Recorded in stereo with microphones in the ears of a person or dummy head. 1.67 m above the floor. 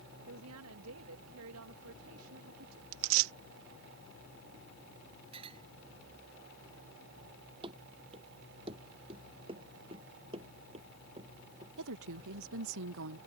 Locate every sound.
0.3 s a woman speaking: 80° right
2.9 s tearing paper: 70° right (ahead or behind)
5.3 s a clink: 30° right (ahead or behind)
7.6 s running footsteps: 25° right (ahead or behind); by 11.7 s 30° right (ahead or behind)
11.8 s a woman speaking: 65° right (ahead or behind)